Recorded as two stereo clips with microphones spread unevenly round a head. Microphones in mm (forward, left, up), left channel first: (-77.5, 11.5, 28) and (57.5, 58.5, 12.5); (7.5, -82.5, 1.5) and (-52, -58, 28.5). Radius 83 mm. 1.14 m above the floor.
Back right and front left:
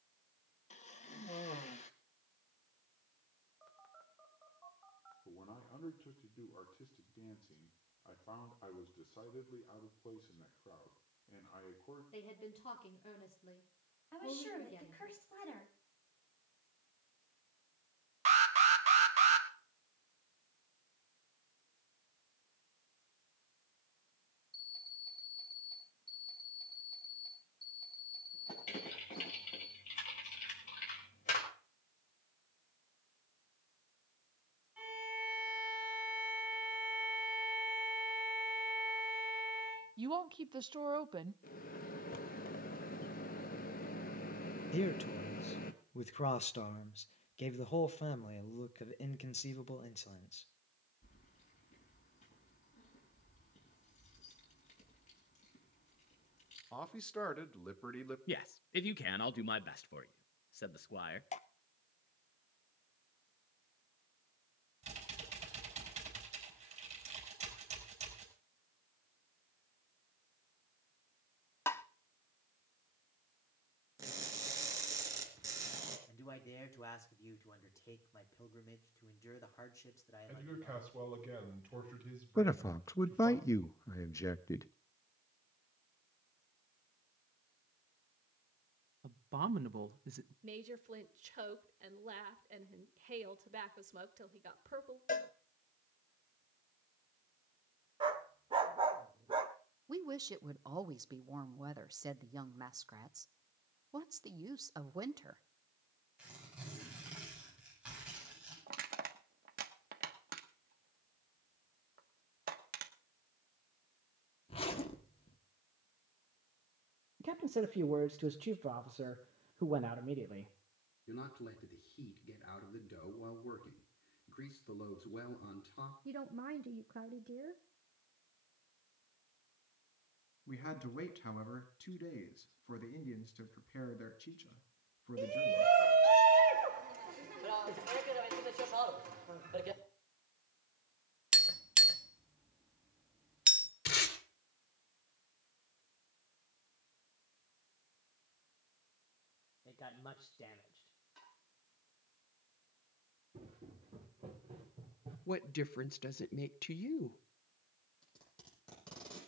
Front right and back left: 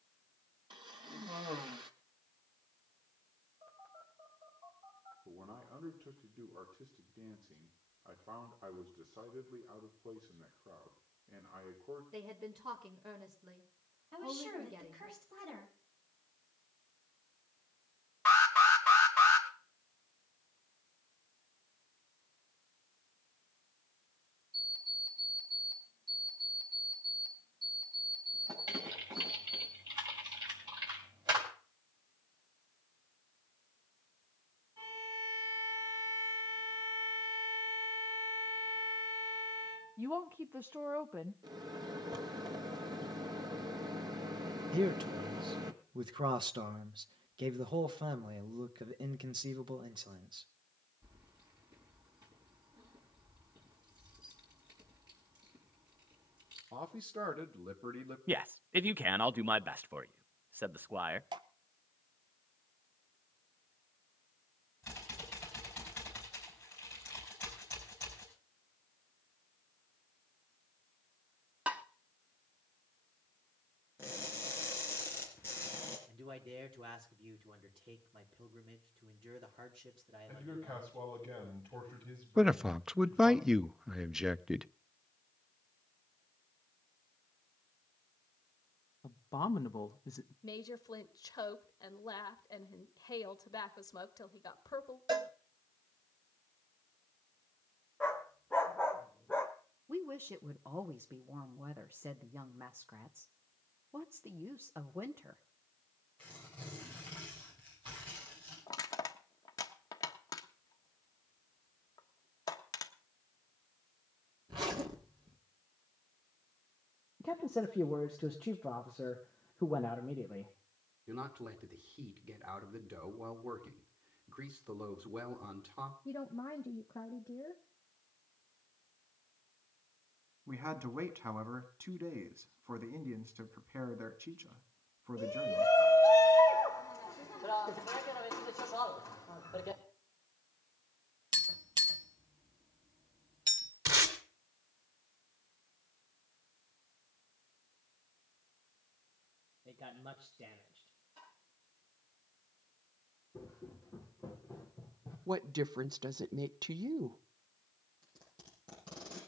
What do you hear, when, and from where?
0.7 s a cough: 160° left, 2 m
3.6 s a phone buzzing: 110° left, 3.5 m
5.2 s a man speaking: 145° left, 2.5 m
12.1 s a woman speaking: 150° left, 3.5 m
14.1 s a woman speaking: 120° left, 8 m
18.2 s an alarm: 40° left, 2.5 m
24.5 s an alarm clock: 140° left, 6 m
28.7 s typing on a keyboard: 165° left, 4.5 m
34.8 s a violin: 100° left, 6.5 m
40.0 s a woman speaking: 80° left, 0.8 m
41.4 s a microwave: 175° left, 1.4 m
44.7 s a man speaking: 155° left, 1.2 m
51.0 s keys jangling: 160° left, 6 m
56.7 s a man speaking: 115° left, 1.8 m
58.3 s a man speaking: 135° right, 0.5 m
61.3 s dripping: 155° left, 0.5 m
64.8 s typing on a keyboard: 65° left, 5.5 m
71.7 s tapping: 140° left, 0.7 m
74.0 s crushing: 85° left, 4.5 m
76.1 s a man speaking: 130° left, 3.5 m
80.3 s a man speaking: 100° left, 7 m
82.4 s a man speaking: 95° right, 0.6 m
89.0 s a woman speaking: straight ahead, 0.8 m
90.4 s a woman speaking: 25° right, 1.5 m
95.1 s a cowbell: 170° left, 1.5 m
98.0 s a dog barking: 75° left, 1.3 m
99.9 s a woman speaking: 80° left, 0.9 m
106.2 s tearing paper: 100° left, 9.5 m
108.7 s crushing: 10° right, 1.3 m
114.5 s a zipper: 150° left, 2.0 m
117.2 s a man speaking: 55° left, 1.2 m
121.1 s a man speaking: 170° right, 2 m
126.0 s a woman speaking: 30° left, 0.9 m
130.5 s a man speaking: 150° right, 2 m
135.2 s a shout: 40° left, 3 m
141.3 s tapping: 105° left, 1.3 m
143.8 s tape being pulled: 170° right, 3 m
149.7 s a man speaking: 135° left, 1.6 m
151.2 s tapping: 105° left, 9 m
153.3 s footsteps: 65° left, 5.5 m; by 155.2 s 70° left, 4 m
155.3 s a woman speaking: 175° right, 0.7 m
158.0 s tape being pulled: 115° left, 9.5 m